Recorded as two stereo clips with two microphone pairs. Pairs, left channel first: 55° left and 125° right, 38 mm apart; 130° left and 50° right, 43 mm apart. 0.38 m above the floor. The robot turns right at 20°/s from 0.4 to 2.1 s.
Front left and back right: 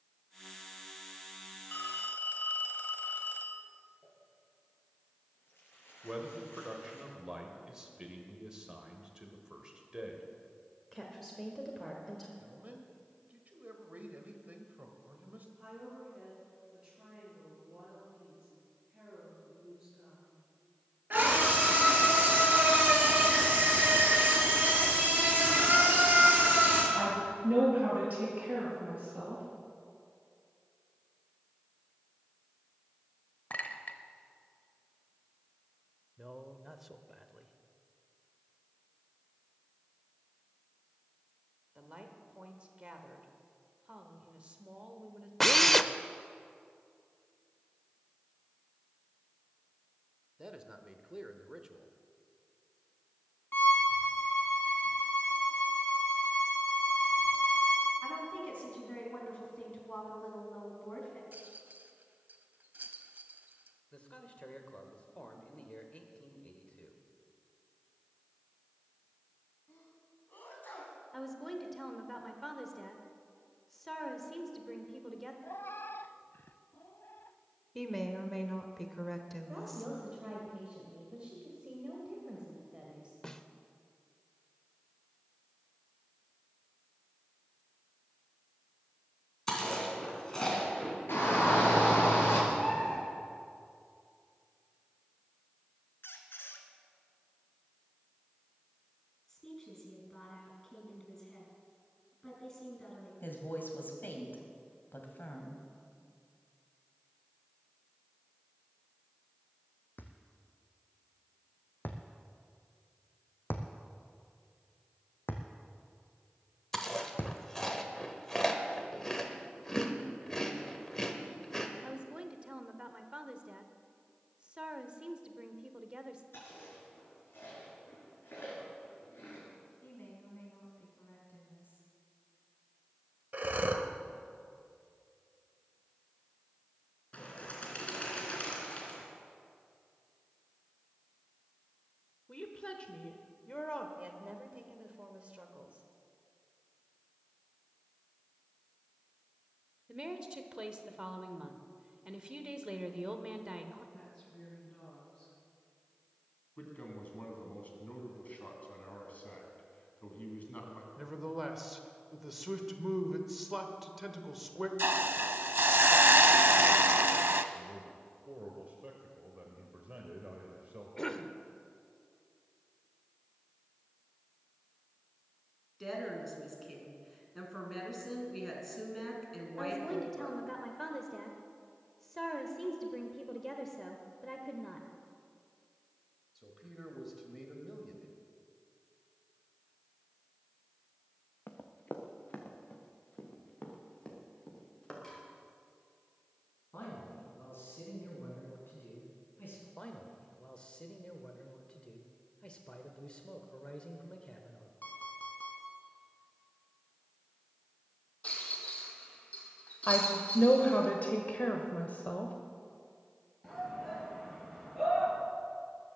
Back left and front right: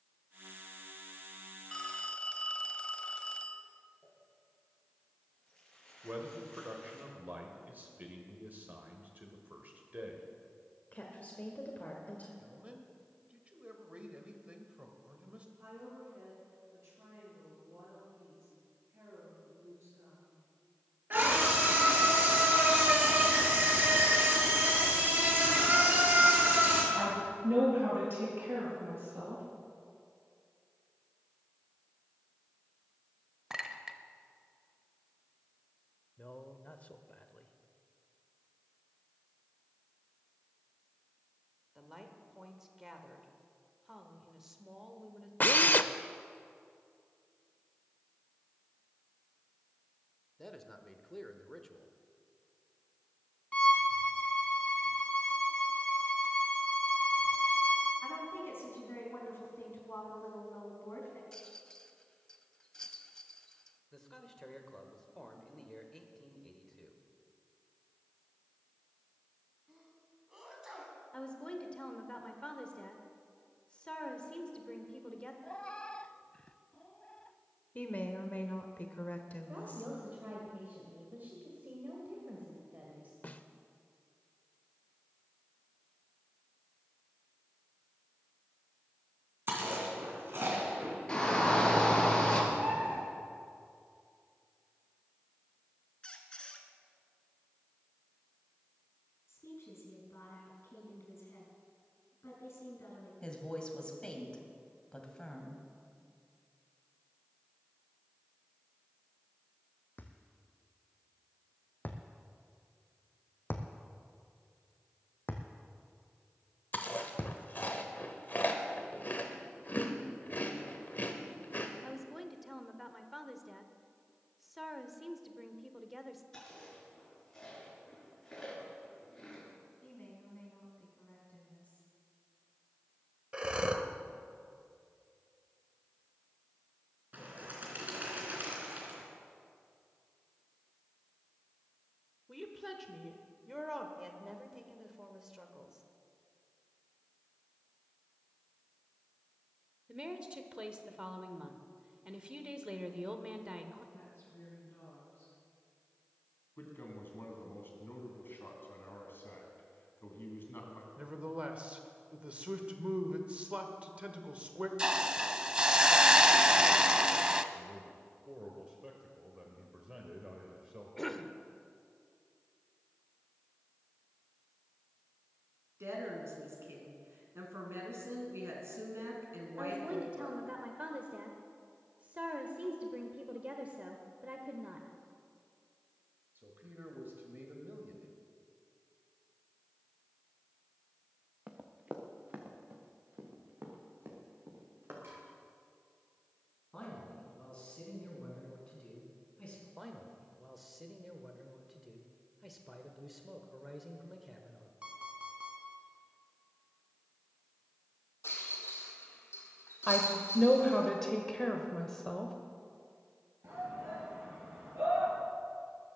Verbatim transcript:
Whether the production of light is fittingly assigned to the first day. Catches fainted apart and Gentlemen, did you ever read anything from Artemis? High overhead, a triangle of wild geese herald the blue sky. I know how to take care of myself. No, not so badly. The light points gathered, hung in a small luminous. That is not made clear in the ritual. I don't think it's such a very wonderful thing to walk a little low board fa- The Scottish Terrier Club was formed in the year eighteen eighty-two. I was going to tell him about my father's death. Sorrow seems to bring people together. He may or may not be correct in this. Graziosa tried patiently, but she could see no difference in the feathers. Speeches he had thought out came into his head, but they seemed utterly. His voice was faint, but firm. I was going to tell him about my father's death. Sorrow seems to bring people together. He may or may not be correct in this. Will you pledge me your honor? They had never taken the form of struggles. The marriage took place the following month, and a few days later the old man died. Cats rearing dogs. Whitcomb was one of the most notable shots on our side, though he was not much. Nevertheless, with a swift move, it slapped a tentacle square. More horrible spectacle than he presented on his self. Dead earnestness king, and for medicine we had sumac and white. I was going okra. to tell him about my father's death. Sorrow seems to bring people together so, but I could not. So Peter was to meet a millionaire. Finally, while sitting there wondering what to do, I sp- Finally, while sitting there wondering what to do, I spied a blue smoke arising from a cabin on. I know how to take care of myself.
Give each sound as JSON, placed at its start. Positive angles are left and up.
{"t": 1.7, "sound": "a phone ringing", "azimuth_deg": 60, "distance_m": 0.9}
{"t": 4.0, "sound": "crumpling", "azimuth_deg": 65, "distance_m": 5.5}
{"t": 6.0, "sound": "a man speaking", "azimuth_deg": -65, "distance_m": 1.6}
{"t": 10.9, "sound": "a woman speaking", "azimuth_deg": 135, "distance_m": 1.7}
{"t": 12.4, "sound": "a man speaking", "azimuth_deg": -100, "distance_m": 1.6}
{"t": 15.6, "sound": "a woman speaking", "azimuth_deg": -55, "distance_m": 6.5}
{"t": 21.1, "sound": "a scream", "azimuth_deg": -85, "distance_m": 5.5}
{"t": 26.9, "sound": "a woman speaking", "azimuth_deg": -75, "distance_m": 6.5}
{"t": 33.5, "sound": "a clink", "azimuth_deg": 25, "distance_m": 0.9}
{"t": 36.2, "sound": "a man speaking", "azimuth_deg": 155, "distance_m": 0.9}
{"t": 41.8, "sound": "a woman speaking", "azimuth_deg": -115, "distance_m": 1.3}
{"t": 45.4, "sound": "a drill", "azimuth_deg": 130, "distance_m": 0.5}
{"t": 50.4, "sound": "a man speaking", "azimuth_deg": -165, "distance_m": 0.9}
{"t": 53.5, "sound": "a violin", "azimuth_deg": 70, "distance_m": 1.9}
{"t": 58.0, "sound": "a woman speaking", "azimuth_deg": 105, "distance_m": 4.0}
{"t": 61.3, "sound": "a rattle", "azimuth_deg": -155, "distance_m": 0.8}
{"t": 63.9, "sound": "a man speaking", "azimuth_deg": 60, "distance_m": 1.5}
{"t": 69.7, "sound": "a sneeze", "azimuth_deg": 25, "distance_m": 3.0}
{"t": 71.1, "sound": "a woman speaking", "azimuth_deg": 130, "distance_m": 1.4}
{"t": 75.4, "sound": "a cat meowing", "azimuth_deg": 70, "distance_m": 0.5}
{"t": 77.8, "sound": "a woman speaking", "azimuth_deg": 135, "distance_m": 1.0}
{"t": 79.5, "sound": "a woman speaking", "azimuth_deg": -70, "distance_m": 1.9}
{"t": 83.2, "sound": "a snare drum", "azimuth_deg": 115, "distance_m": 0.7}
{"t": 89.5, "sound": "chewing", "azimuth_deg": -20, "distance_m": 3.0}
{"t": 91.1, "sound": "a shout", "azimuth_deg": 65, "distance_m": 6.0}
{"t": 92.5, "sound": "a bird", "azimuth_deg": -15, "distance_m": 3.5}
{"t": 96.0, "sound": "a squeak", "azimuth_deg": 65, "distance_m": 1.4}
{"t": 99.3, "sound": "a woman speaking", "azimuth_deg": 130, "distance_m": 6.0}
{"t": 103.2, "sound": "a woman speaking", "azimuth_deg": 65, "distance_m": 2.5}
{"t": 110.0, "sound": "a thud", "azimuth_deg": 85, "distance_m": 1.4}
{"t": 116.7, "sound": "chewing", "azimuth_deg": 120, "distance_m": 1.3}
{"t": 121.8, "sound": "a woman speaking", "azimuth_deg": -135, "distance_m": 0.9}
{"t": 126.3, "sound": "chewing", "azimuth_deg": 60, "distance_m": 6.0}
{"t": 129.8, "sound": "a woman speaking", "azimuth_deg": 80, "distance_m": 3.5}
{"t": 133.3, "sound": "breathing", "azimuth_deg": -105, "distance_m": 0.9}
{"t": 137.1, "sound": "a bird", "azimuth_deg": 0, "distance_m": 2.5}
{"t": 142.3, "sound": "a woman speaking", "azimuth_deg": 40, "distance_m": 0.9}
{"t": 144.0, "sound": "a woman speaking", "azimuth_deg": -115, "distance_m": 1.4}
{"t": 149.9, "sound": "a woman speaking", "azimuth_deg": -85, "distance_m": 1.1}
{"t": 153.9, "sound": "a woman speaking", "azimuth_deg": 115, "distance_m": 4.5}
{"t": 156.6, "sound": "a man speaking", "azimuth_deg": 100, "distance_m": 2.5}
{"t": 161.0, "sound": "a man speaking", "azimuth_deg": -40, "distance_m": 1.3}
{"t": 164.8, "sound": "a hiss", "azimuth_deg": -120, "distance_m": 0.6}
{"t": 167.5, "sound": "a man speaking", "azimuth_deg": -100, "distance_m": 1.3}
{"t": 171.0, "sound": "a cough", "azimuth_deg": 65, "distance_m": 0.8}
{"t": 175.8, "sound": "a woman speaking", "azimuth_deg": -35, "distance_m": 3.0}
{"t": 179.6, "sound": "a woman speaking", "azimuth_deg": -20, "distance_m": 1.0}
{"t": 186.3, "sound": "a man speaking", "azimuth_deg": -35, "distance_m": 1.8}
{"t": 191.5, "sound": "running footsteps", "azimuth_deg": 20, "distance_m": 1.4}
{"t": 195.0, "sound": "dishes clattering", "azimuth_deg": -25, "distance_m": 4.5}
{"t": 196.7, "sound": "a man speaking", "azimuth_deg": 65, "distance_m": 3.5}
{"t": 199.8, "sound": "a man speaking", "azimuth_deg": 40, "distance_m": 1.1}
{"t": 204.8, "sound": "an alarm clock", "azimuth_deg": 15, "distance_m": 2.5}
{"t": 208.2, "sound": "a rattle", "azimuth_deg": 110, "distance_m": 2.0}
{"t": 209.9, "sound": "a woman speaking", "azimuth_deg": 60, "distance_m": 1.1}
{"t": 213.4, "sound": "a shout", "azimuth_deg": -30, "distance_m": 6.5}